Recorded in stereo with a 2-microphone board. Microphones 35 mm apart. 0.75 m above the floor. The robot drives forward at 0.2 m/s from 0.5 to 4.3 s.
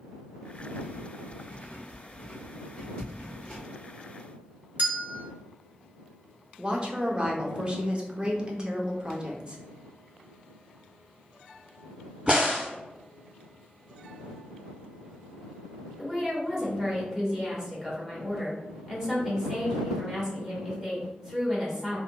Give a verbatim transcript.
Watch her arrival, for she has great and terrible projects. The waiter wasn't very enthusiastic over my order, and something saved me from asking him if they threw in a side.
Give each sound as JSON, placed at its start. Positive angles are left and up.
{"t": 0.6, "sound": "writing", "side_deg": 60, "distance_m": 0.5}
{"t": 4.8, "sound": "a bell", "side_deg": -50, "distance_m": 0.6}
{"t": 6.6, "sound": "a woman speaking", "side_deg": -25, "distance_m": 0.5}
{"t": 12.3, "sound": "a crack", "side_deg": -30, "distance_m": 0.8}
{"t": 16.0, "sound": "a woman speaking", "side_deg": -10, "distance_m": 0.9}